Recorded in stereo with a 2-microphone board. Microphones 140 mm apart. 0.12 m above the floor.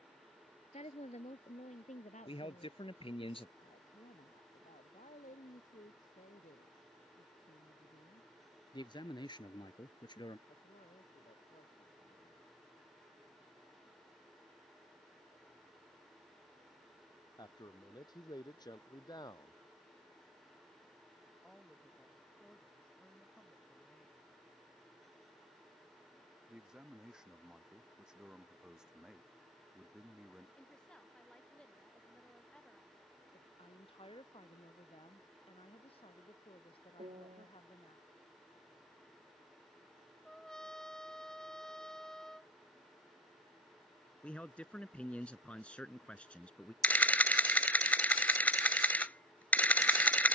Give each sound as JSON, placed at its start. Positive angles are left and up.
{"t": 0.7, "sound": "a woman speaking", "side_deg": 50}
{"t": 2.3, "sound": "a man speaking", "side_deg": 40}
{"t": 3.6, "sound": "a woman speaking", "side_deg": 70}
{"t": 8.7, "sound": "a man speaking", "side_deg": 35}
{"t": 10.5, "sound": "a man speaking", "side_deg": 55}
{"t": 17.4, "sound": "a man speaking", "side_deg": 30}
{"t": 21.4, "sound": "a woman speaking", "side_deg": 5}
{"t": 26.5, "sound": "a man speaking", "side_deg": -5}
{"t": 30.6, "sound": "a woman speaking", "side_deg": 5}
{"t": 33.3, "sound": "a woman speaking", "side_deg": 45}
{"t": 37.0, "sound": "a piano", "side_deg": -55}
{"t": 40.2, "sound": "a trumpet", "side_deg": 5}
{"t": 44.2, "sound": "a man speaking", "side_deg": 10}
{"t": 46.8, "sound": "a camera shutter", "side_deg": 10}